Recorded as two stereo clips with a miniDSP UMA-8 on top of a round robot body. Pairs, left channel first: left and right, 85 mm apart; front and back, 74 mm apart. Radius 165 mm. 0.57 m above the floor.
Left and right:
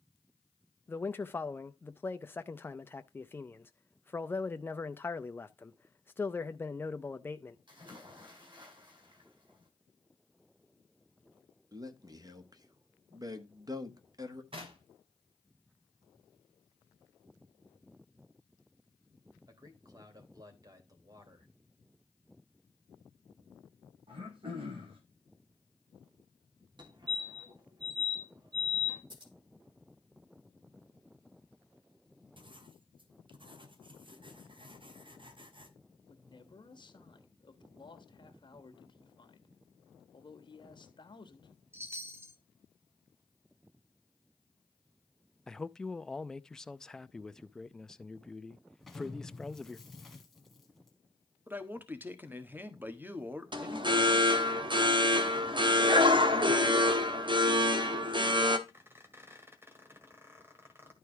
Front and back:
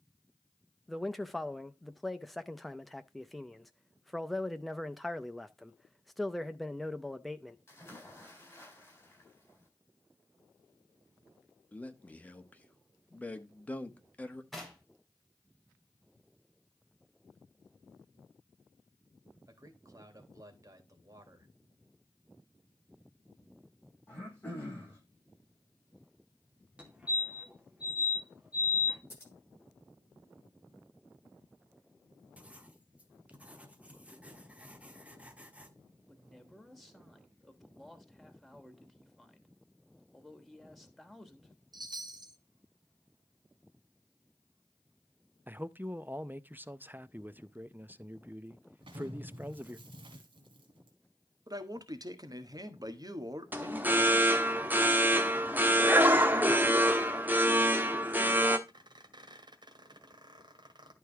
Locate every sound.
0.9 s a man speaking: 90° left, 0.8 m
7.7 s a splash: 55° right, 4.5 m
11.7 s a man speaking: 65° right, 1.7 m
14.5 s knocking: 90° right, 3.5 m
19.5 s a man speaking: 135° right, 3 m
24.1 s throat clearing: 70° right, 8 m
26.8 s a fire alarm: 105° right, 3.5 m
29.1 s scissors: 60° right, 9 m
32.4 s writing: 105° right, 1.6 m
36.1 s a man speaking: 90° left, 1.7 m
41.7 s a chime: 155° right, 1.3 m
45.5 s a man speaking: 165° left, 0.8 m
48.8 s an explosion: straight behind, 0.8 m
51.5 s a man speaking: 155° right, 1.7 m
53.5 s an alarm: 115° right, 1.4 m
58.7 s a squeak: 155° right, 1.7 m